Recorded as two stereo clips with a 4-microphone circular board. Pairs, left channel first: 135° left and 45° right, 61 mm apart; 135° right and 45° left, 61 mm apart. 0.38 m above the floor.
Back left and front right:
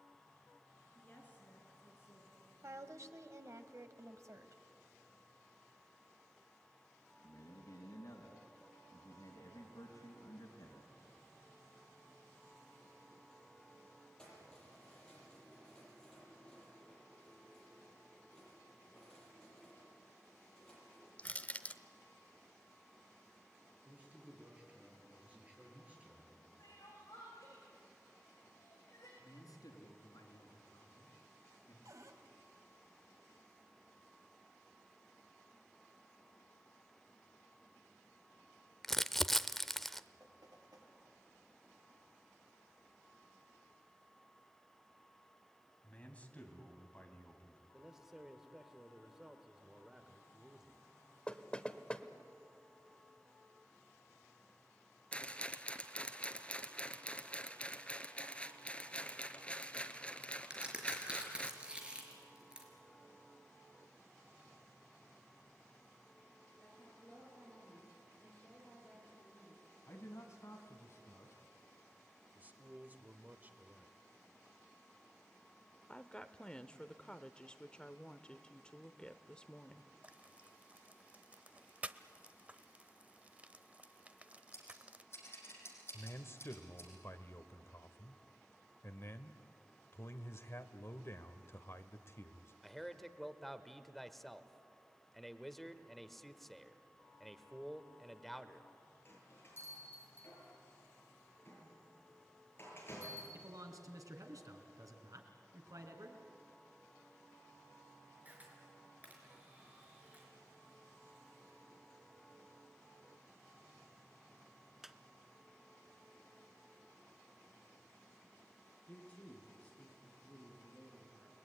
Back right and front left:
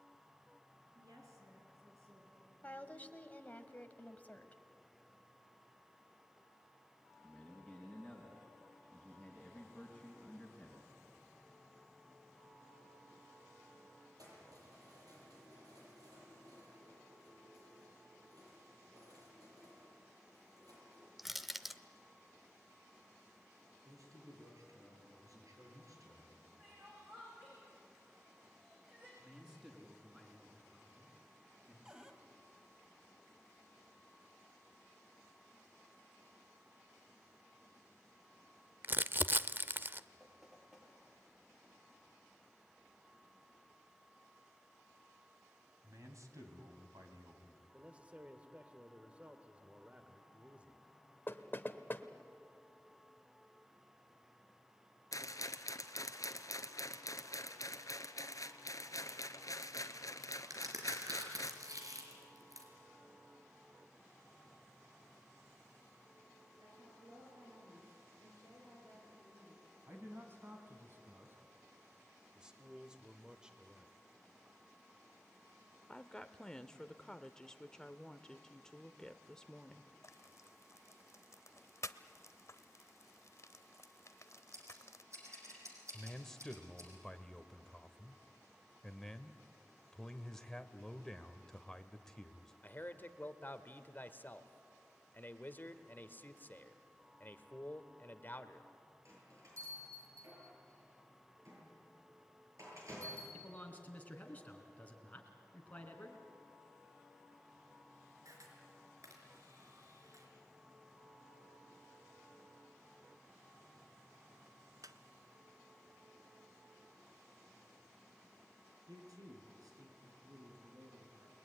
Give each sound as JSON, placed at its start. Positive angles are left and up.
{"t": 0.9, "sound": "a woman speaking", "azimuth_deg": 65, "distance_m": 6.5}
{"t": 2.6, "sound": "a woman speaking", "azimuth_deg": -75, "distance_m": 1.7}
{"t": 7.2, "sound": "a man speaking", "azimuth_deg": 135, "distance_m": 3.0}
{"t": 14.2, "sound": "keys jangling", "azimuth_deg": 55, "distance_m": 9.0}
{"t": 21.2, "sound": "crushing", "azimuth_deg": 135, "distance_m": 0.9}
{"t": 23.9, "sound": "a man speaking", "azimuth_deg": 20, "distance_m": 8.0}
{"t": 26.6, "sound": "crying", "azimuth_deg": 105, "distance_m": 8.0}
{"t": 29.2, "sound": "a man speaking", "azimuth_deg": 125, "distance_m": 4.5}
{"t": 31.9, "sound": "a cupboard door", "azimuth_deg": -30, "distance_m": 2.0}
{"t": 38.8, "sound": "crumpling", "azimuth_deg": 50, "distance_m": 0.5}
{"t": 40.2, "sound": "knocking", "azimuth_deg": -40, "distance_m": 5.5}
{"t": 45.8, "sound": "a man speaking", "azimuth_deg": 65, "distance_m": 3.5}
{"t": 47.7, "sound": "a man speaking", "azimuth_deg": 25, "distance_m": 1.4}
{"t": 51.3, "sound": "knocking", "azimuth_deg": -160, "distance_m": 1.1}
{"t": 55.1, "sound": "a rattle", "azimuth_deg": -155, "distance_m": 1.1}
{"t": 60.5, "sound": "a crack", "azimuth_deg": 30, "distance_m": 4.0}
{"t": 66.6, "sound": "a woman speaking", "azimuth_deg": 55, "distance_m": 9.0}
{"t": 69.9, "sound": "a man speaking", "azimuth_deg": 95, "distance_m": 3.0}
{"t": 72.3, "sound": "a man speaking", "azimuth_deg": -20, "distance_m": 1.1}
{"t": 75.9, "sound": "a woman speaking", "azimuth_deg": 175, "distance_m": 0.8}
{"t": 80.0, "sound": "frying", "azimuth_deg": -110, "distance_m": 0.7}
{"t": 84.5, "sound": "scissors", "azimuth_deg": 85, "distance_m": 5.0}
{"t": 85.9, "sound": "a man speaking", "azimuth_deg": 150, "distance_m": 1.2}
{"t": 92.6, "sound": "a man speaking", "azimuth_deg": -140, "distance_m": 1.2}
{"t": 99.0, "sound": "a bell", "azimuth_deg": 80, "distance_m": 9.5}
{"t": 103.3, "sound": "a man speaking", "azimuth_deg": -70, "distance_m": 3.5}
{"t": 108.2, "sound": "a camera shutter", "azimuth_deg": 20, "distance_m": 5.0}
{"t": 114.8, "sound": "a squeak", "azimuth_deg": 40, "distance_m": 0.8}
{"t": 118.9, "sound": "a man speaking", "azimuth_deg": 65, "distance_m": 5.0}